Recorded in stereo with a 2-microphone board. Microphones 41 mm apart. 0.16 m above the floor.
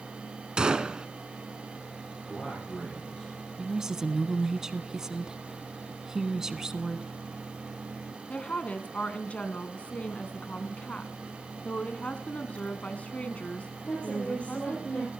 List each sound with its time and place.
0.6 s a gunshot: 20° right (ahead or behind), 1.0 m
2.3 s a man speaking: 20° left (ahead or behind), 6 m
3.6 s a woman speaking: 15° right (ahead or behind), 1.3 m
8.3 s a woman speaking: 35° left (ahead or behind), 1.7 m
13.9 s a woman speaking: 35° left (ahead or behind), 5.5 m